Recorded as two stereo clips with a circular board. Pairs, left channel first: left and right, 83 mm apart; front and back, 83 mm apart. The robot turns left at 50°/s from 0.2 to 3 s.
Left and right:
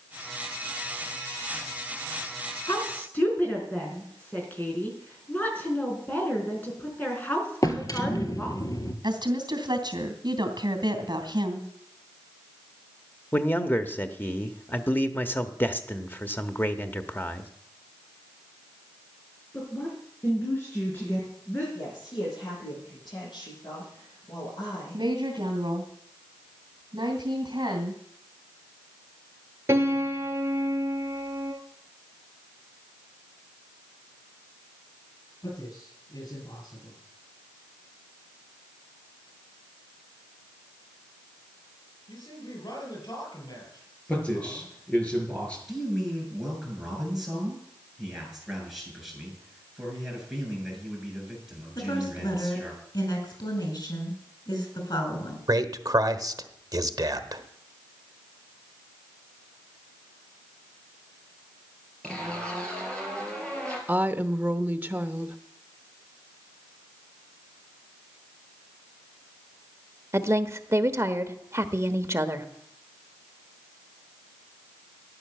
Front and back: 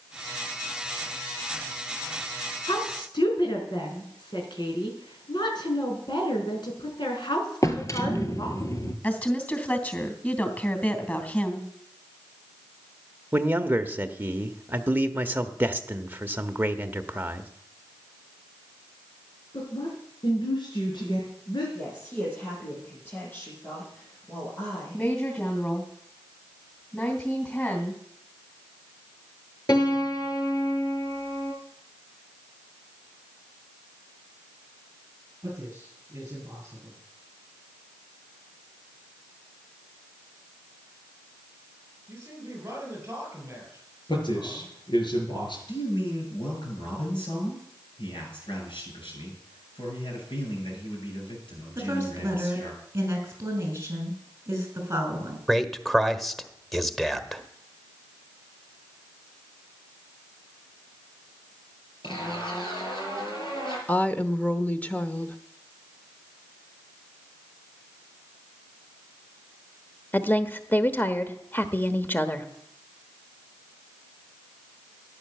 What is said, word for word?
"How stupid of them," said Katy, "not to know better than to put their house in the garden walk." "As to Mister Fletcher, you don't care a bit about him." "When younger," said he, "I believed myself destined for some great enterprise." "But what induced you to get this?" "Yes, he is happy and content," she thought, "while I—" "Major General, nineteen ten." But this is impossible. You seem to be running and talking there. But this is impossible. "Do you mean Welcome Robin song?" he asked rather sheepishly, for he had a feeling that he would be the victim of The Jimmy first Wren's letter sharp. in explanation is the following. Great Christ is dead. I am her only child. At length they retired, happy in each other.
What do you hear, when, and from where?
2.7 s a woman speaking: 40° left, 4.5 m; by 8.6 s 20° left, 4.5 m
7.6 s a drawer: 50° left, 1.7 m
9.0 s a woman speaking: 65° right, 3 m
13.3 s a man speaking: 130° left, 1.0 m
19.5 s a woman speaking: 25° left, 5 m
21.8 s a woman speaking: 70° left, 9.5 m
24.9 s a woman speaking: 70° right, 2.5 m
29.7 s a piano: 30° right, 3.5 m
35.4 s a man speaking: 120° left, 8.5 m
42.1 s a man speaking: 120° left, 9 m
44.1 s a man speaking: 15° left, 5.5 m
45.7 s a man speaking: straight ahead, 8 m
51.8 s a woman speaking: 120° left, 5.5 m
55.5 s a man speaking: 90° right, 1.2 m
62.0 s a zipper: 15° left, 4.5 m
63.9 s a woman speaking: 45° right, 0.8 m
70.1 s a woman speaking: 55° right, 1.1 m